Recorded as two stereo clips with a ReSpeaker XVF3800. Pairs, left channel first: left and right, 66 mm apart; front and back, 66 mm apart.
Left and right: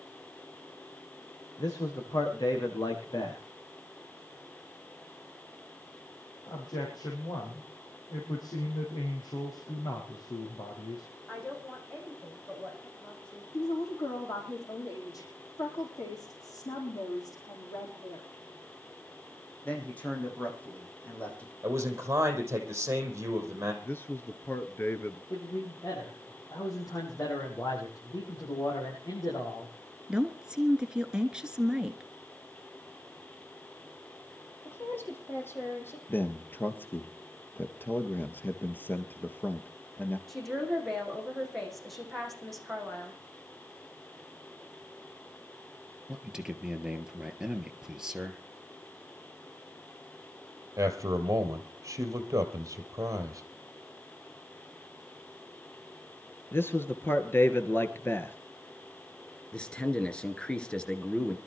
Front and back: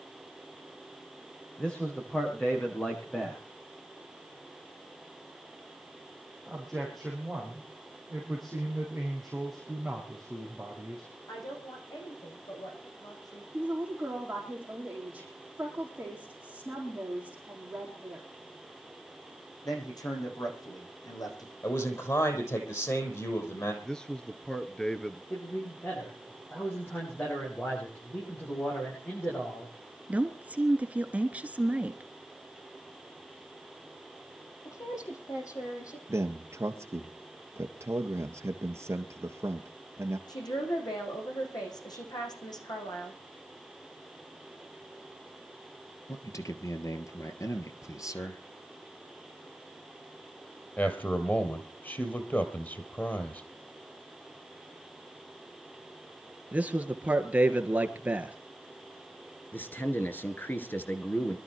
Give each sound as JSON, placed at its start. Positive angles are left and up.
{"t": 1.6, "sound": "a man speaking", "azimuth_deg": 75, "distance_m": 7.0}
{"t": 6.5, "sound": "a man speaking", "azimuth_deg": 90, "distance_m": 4.5}
{"t": 11.3, "sound": "a woman speaking", "azimuth_deg": 15, "distance_m": 7.0}
{"t": 13.5, "sound": "a woman speaking", "azimuth_deg": 105, "distance_m": 5.0}
{"t": 19.6, "sound": "a man speaking", "azimuth_deg": 20, "distance_m": 5.5}
{"t": 21.6, "sound": "a man speaking", "azimuth_deg": -40, "distance_m": 4.5}
{"t": 23.8, "sound": "a man speaking", "azimuth_deg": 75, "distance_m": 1.3}
{"t": 25.3, "sound": "a man speaking", "azimuth_deg": 60, "distance_m": 8.0}
{"t": 30.1, "sound": "a woman speaking", "azimuth_deg": -150, "distance_m": 1.3}
{"t": 34.6, "sound": "a woman speaking", "azimuth_deg": 35, "distance_m": 4.5}
{"t": 36.1, "sound": "a man speaking", "azimuth_deg": 140, "distance_m": 1.9}
{"t": 40.3, "sound": "a woman speaking", "azimuth_deg": 0, "distance_m": 5.5}
{"t": 46.1, "sound": "a man speaking", "azimuth_deg": -15, "distance_m": 2.0}
{"t": 50.8, "sound": "a man speaking", "azimuth_deg": -60, "distance_m": 2.5}
{"t": 56.5, "sound": "a man speaking", "azimuth_deg": 120, "distance_m": 2.0}
{"t": 59.5, "sound": "a man speaking", "azimuth_deg": 30, "distance_m": 1.9}